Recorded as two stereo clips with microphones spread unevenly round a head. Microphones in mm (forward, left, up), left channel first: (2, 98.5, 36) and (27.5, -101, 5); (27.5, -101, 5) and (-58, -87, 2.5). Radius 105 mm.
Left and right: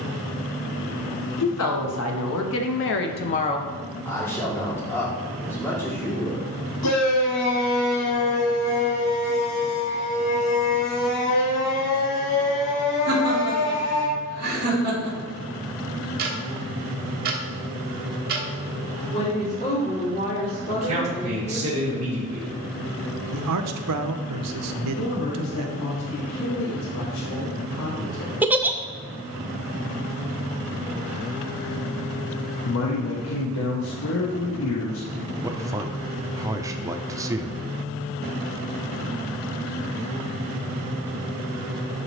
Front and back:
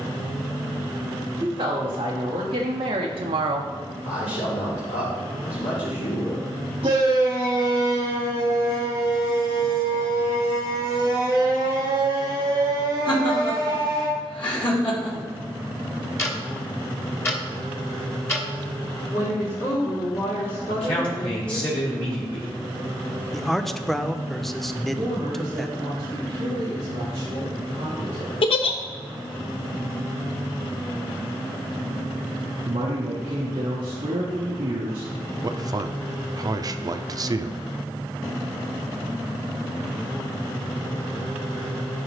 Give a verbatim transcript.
You fellows I know are getting married tomorrow. I shall not up as much as you will. When it's over, the water splutters. Counterpane said immediately. The arched brow of Ursus knitted took that look. Money came down squarely in the ears. What fun. How I should like to see him.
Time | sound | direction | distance
1.4 | a woman speaking | 110° left | 1.6 m
4.0 | a man speaking | 20° left | 3 m
6.8 | a shout | 110° left | 1.6 m
13.1 | laughter | 40° right | 2 m
16.2 | ticking | 50° right | 1.2 m
19.1 | a woman speaking | 40° left | 2.5 m
20.7 | a man speaking | 25° right | 3 m
23.3 | a man speaking | 95° right | 0.7 m
24.8 | a man speaking | 130° left | 3.5 m
28.4 | a giggle | 5° right | 0.6 m
32.6 | a man speaking | 125° left | 1.1 m
35.4 | a man speaking | 150° right | 0.5 m